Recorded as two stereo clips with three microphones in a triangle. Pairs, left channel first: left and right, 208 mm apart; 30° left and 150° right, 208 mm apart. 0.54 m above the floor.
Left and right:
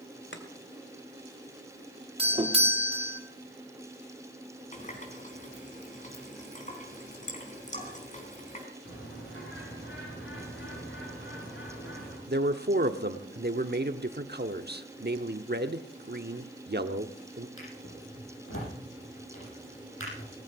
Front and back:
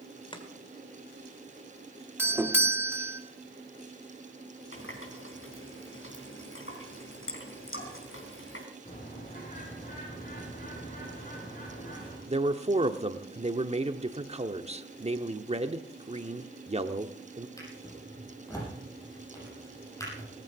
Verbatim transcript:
There were four of them, and they were made of different colors, namely red, green, yellow, and...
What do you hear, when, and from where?
0.3 s chopping: 90° left, 1.8 m
2.2 s a doorbell: 85° right, 1.4 m
4.7 s a running tap: 40° left, 3.5 m
8.8 s a bird: 80° left, 7 m
12.3 s a man speaking: 100° right, 1.1 m
17.6 s a drawer: 105° left, 7 m